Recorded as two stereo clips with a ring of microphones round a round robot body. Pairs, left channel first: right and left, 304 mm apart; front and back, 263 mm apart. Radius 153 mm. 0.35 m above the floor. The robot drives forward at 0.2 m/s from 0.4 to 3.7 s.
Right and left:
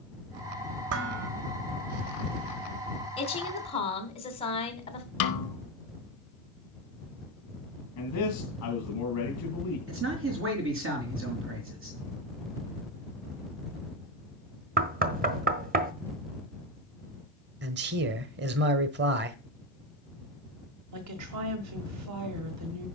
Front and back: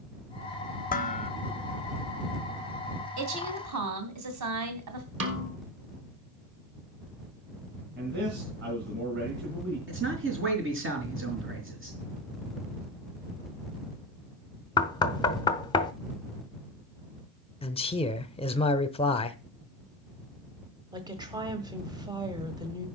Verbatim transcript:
Itching in the palm is a sign of a... And this I was the more ready to believe. It's not his way to be sounding his own praises. And here is my reply. Like a triumphant fire, the new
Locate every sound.
0.9 s dishes clattering: 55° left, 1.3 m
3.2 s a woman speaking: 160° right, 3 m
5.2 s a snare drum: 125° right, 1.1 m
8.0 s a man speaking: 130° right, 3 m
9.9 s a man speaking: 140° left, 4 m
14.8 s knocking: 60° left, 1.0 m
17.6 s a man speaking: 55° left, 1.0 m
20.9 s a woman speaking: 110° left, 1.4 m